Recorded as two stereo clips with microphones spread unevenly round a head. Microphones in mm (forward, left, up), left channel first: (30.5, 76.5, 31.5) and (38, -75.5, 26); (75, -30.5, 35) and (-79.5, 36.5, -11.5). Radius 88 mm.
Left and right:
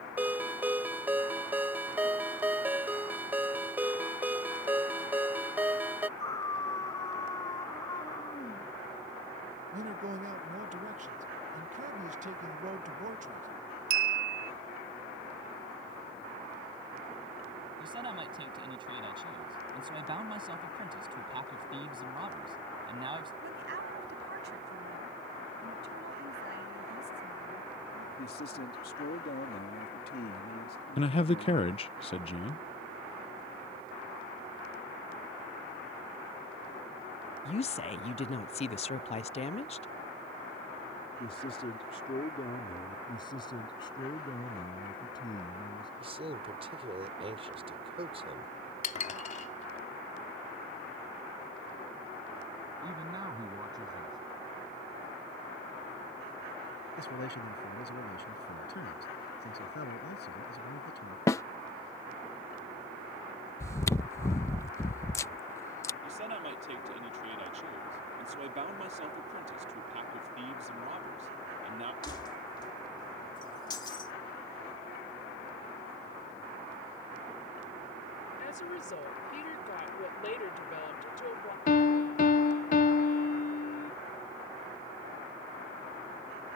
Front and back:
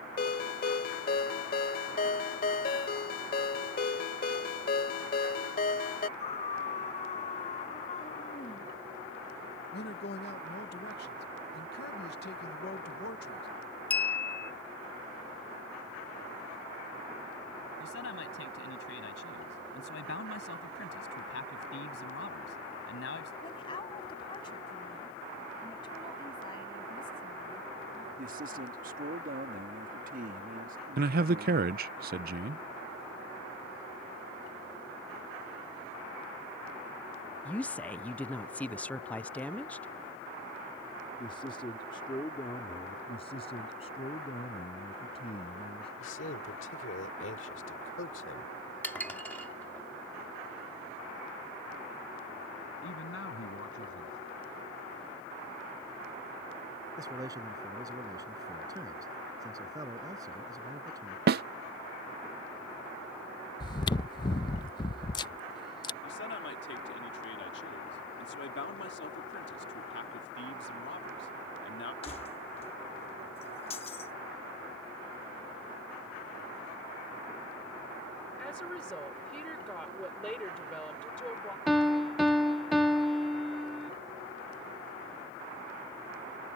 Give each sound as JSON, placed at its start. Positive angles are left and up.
{"t": 0.2, "sound": "a ringtone", "azimuth_deg": -10}
{"t": 6.2, "sound": "a scream", "azimuth_deg": 30}
{"t": 9.7, "sound": "a man speaking", "azimuth_deg": -55}
{"t": 13.9, "sound": "a clink", "azimuth_deg": -90}
{"t": 17.8, "sound": "a man speaking", "azimuth_deg": -30}
{"t": 23.4, "sound": "a woman speaking", "azimuth_deg": -85}
{"t": 28.2, "sound": "a man speaking", "azimuth_deg": 120}
{"t": 31.0, "sound": "a man speaking", "azimuth_deg": 145}
{"t": 37.5, "sound": "a woman speaking", "azimuth_deg": 70}
{"t": 41.2, "sound": "a man speaking", "azimuth_deg": 40}
{"t": 43.1, "sound": "a man speaking", "azimuth_deg": 30}
{"t": 46.0, "sound": "a man speaking", "azimuth_deg": -35}
{"t": 48.8, "sound": "dishes clattering", "azimuth_deg": 50}
{"t": 52.8, "sound": "a man speaking", "azimuth_deg": -25}
{"t": 57.0, "sound": "a man speaking", "azimuth_deg": 85}
{"t": 61.3, "sound": "a snare drum", "azimuth_deg": 165}
{"t": 63.6, "sound": "chewing", "azimuth_deg": 25}
{"t": 66.0, "sound": "a man speaking", "azimuth_deg": -45}
{"t": 72.0, "sound": "keys jangling", "azimuth_deg": 30}
{"t": 78.4, "sound": "a woman speaking", "azimuth_deg": 60}
{"t": 81.7, "sound": "a piano", "azimuth_deg": 75}